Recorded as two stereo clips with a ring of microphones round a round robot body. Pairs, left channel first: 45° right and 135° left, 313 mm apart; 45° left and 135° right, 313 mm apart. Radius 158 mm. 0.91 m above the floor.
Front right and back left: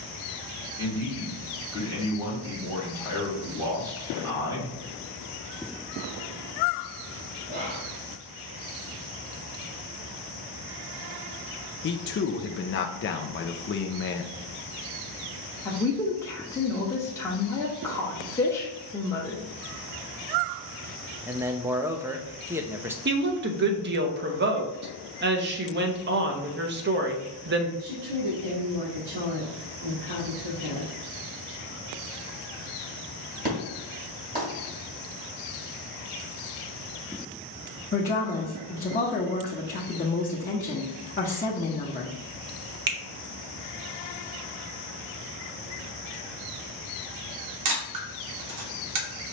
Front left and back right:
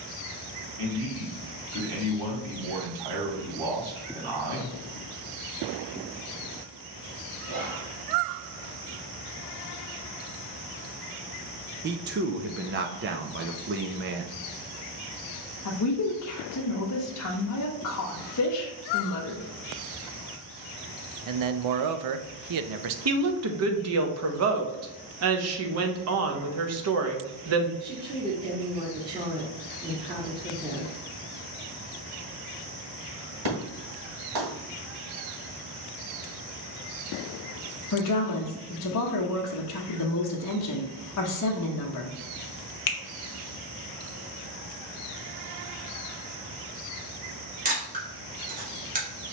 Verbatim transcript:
Indeed, could anyone be more entirely lost than I? He too had been knocked down by the fleeing man. Have we been captained all this time by a codfish? He muttered. And then, moreover, he had never... He looked a good deal provoked as she went on with her story. Then she treated Debbie like a child and patted her head. Her dramas, which of all her works have attracted the most attention, are seven in number.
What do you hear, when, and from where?
0.8 s a man speaking: 145° right, 2.5 m
7.5 s whispering: 160° right, 1.2 m
11.8 s a man speaking: 90° right, 0.5 m
15.7 s a woman speaking: 35° left, 0.9 m
21.3 s a man speaking: 145° right, 0.6 m
23.1 s a woman speaking: 170° right, 0.9 m
27.8 s a woman speaking: 155° left, 1.5 m
33.5 s an explosion: 160° right, 2 m
37.9 s a woman speaking: 15° left, 0.9 m
42.9 s a finger snap: 85° left, 0.8 m
47.6 s a camera shutter: 160° left, 1.7 m